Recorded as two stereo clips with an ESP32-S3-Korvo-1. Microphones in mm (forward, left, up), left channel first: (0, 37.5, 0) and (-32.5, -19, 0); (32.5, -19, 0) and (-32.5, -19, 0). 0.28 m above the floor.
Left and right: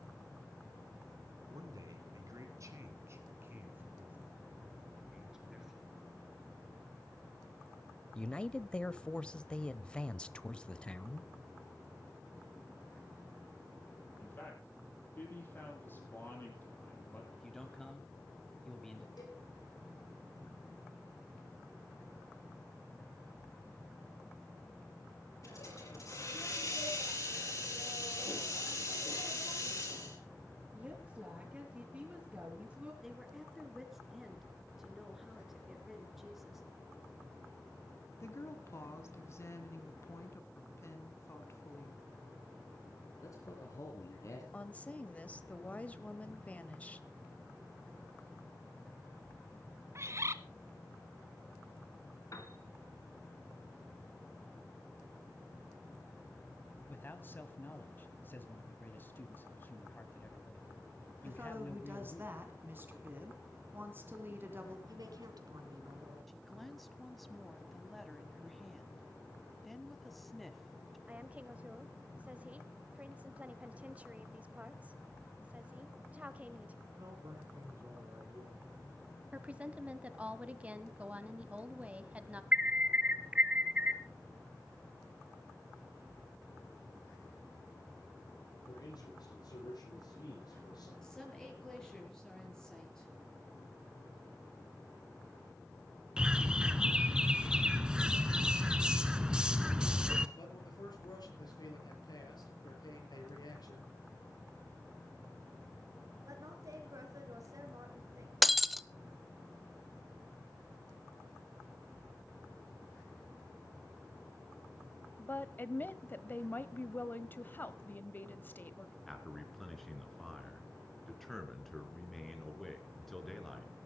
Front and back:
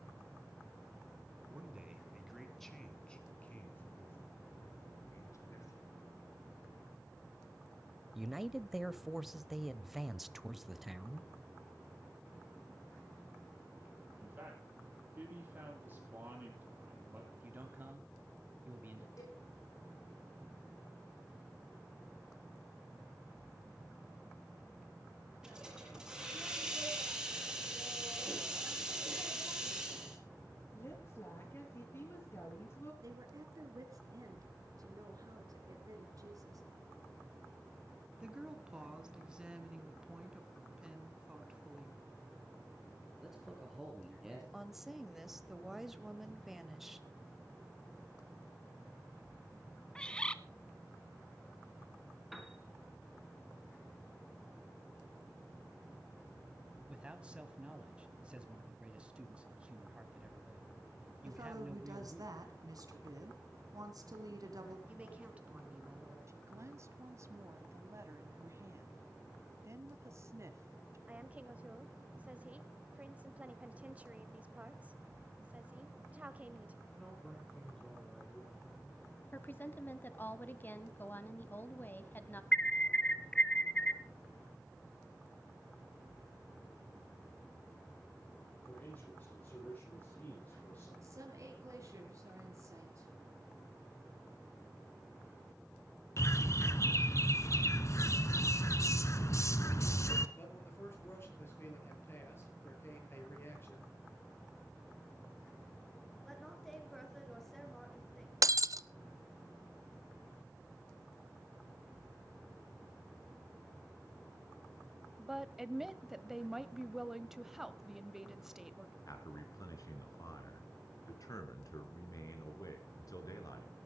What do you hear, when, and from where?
1.5 s a man speaking: 110° right, 3.5 m; by 5.9 s 35° right, 5 m
8.2 s a man speaking: 100° left, 0.9 m
14.2 s a man speaking: 120° left, 7 m
17.3 s a man speaking: 140° left, 1.6 m
19.2 s a cowbell: 40° left, 8.5 m
25.4 s a hiss: 100° left, 7.5 m
30.7 s a woman speaking: 50° right, 4.5 m
33.0 s a woman speaking: 155° left, 3.5 m
38.2 s a woman speaking: 105° left, 2.5 m
43.2 s a man speaking: 95° left, 3 m
44.5 s a woman speaking: 100° left, 1.4 m
50.0 s a bird: 75° right, 0.8 m
52.3 s a piano: 90° left, 3 m
56.9 s a man speaking: 110° left, 2 m
61.2 s a woman speaking: 175° right, 2.5 m
64.9 s a woman speaking: 110° right, 3.5 m
66.3 s a woman speaking: 150° left, 1.6 m
71.1 s a woman speaking: 150° right, 1.2 m
76.9 s a man speaking: 80° right, 3 m
79.3 s a woman speaking: 55° right, 1.5 m
82.5 s an alarm: 60° right, 1.0 m
88.7 s a man speaking: 65° left, 9.5 m
91.0 s a woman speaking: 140° left, 6.5 m
96.2 s a bird: 40° right, 1.0 m
100.4 s a man speaking: 50° left, 7 m
106.2 s a woman speaking: 85° right, 4 m
108.4 s breaking glass: 150° left, 0.5 m
115.2 s a woman speaking: 100° left, 1.1 m
119.1 s a man speaking: 25° right, 3 m